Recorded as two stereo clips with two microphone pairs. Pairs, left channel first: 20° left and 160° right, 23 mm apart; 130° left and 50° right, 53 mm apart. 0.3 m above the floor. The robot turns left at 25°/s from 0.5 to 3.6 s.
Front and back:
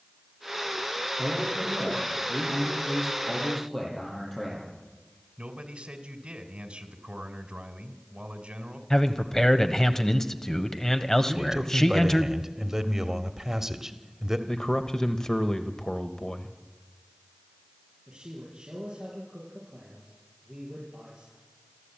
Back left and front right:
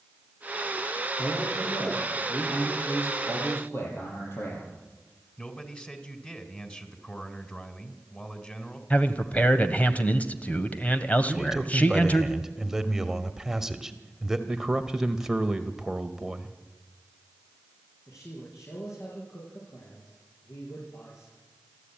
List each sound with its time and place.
1.2 s a man speaking: 155° left, 10 m; by 4.7 s 90° left, 10 m
5.4 s a man speaking: 165° right, 2.5 m
8.9 s a man speaking: 80° left, 1.3 m
11.3 s a man speaking: 120° right, 1.4 m
14.5 s a man speaking: 20° left, 1.4 m
18.1 s a man speaking: 145° left, 6.5 m